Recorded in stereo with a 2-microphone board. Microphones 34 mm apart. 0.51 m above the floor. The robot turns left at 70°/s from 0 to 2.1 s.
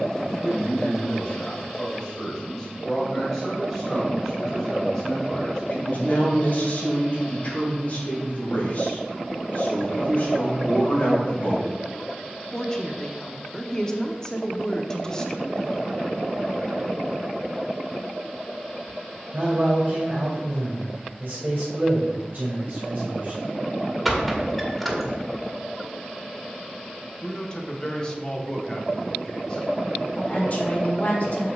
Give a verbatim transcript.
Other surgeons brought back several stones to tell tempires It was now necessary to determine the state of the race, so another stone ordered out the vote. Fortunately, however, he has not sent a word to disturb them. Manuel came out in the room, his face glowing with generous resolution. Bruno took a very small book out of the bookcase. And Training went to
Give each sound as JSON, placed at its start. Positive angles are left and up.
{"t": 0.4, "sound": "a man speaking", "azimuth_deg": 140, "distance_m": 3.0}
{"t": 5.7, "sound": "a man speaking", "side_deg": 40, "distance_m": 3.0}
{"t": 12.5, "sound": "a woman speaking", "side_deg": 15, "distance_m": 0.6}
{"t": 19.3, "sound": "a man speaking", "side_deg": -55, "distance_m": 2.5}
{"t": 24.1, "sound": "a squeak", "side_deg": 0, "distance_m": 1.2}
{"t": 27.2, "sound": "a man speaking", "side_deg": 20, "distance_m": 1.0}
{"t": 30.1, "sound": "a woman speaking", "side_deg": 45, "distance_m": 1.8}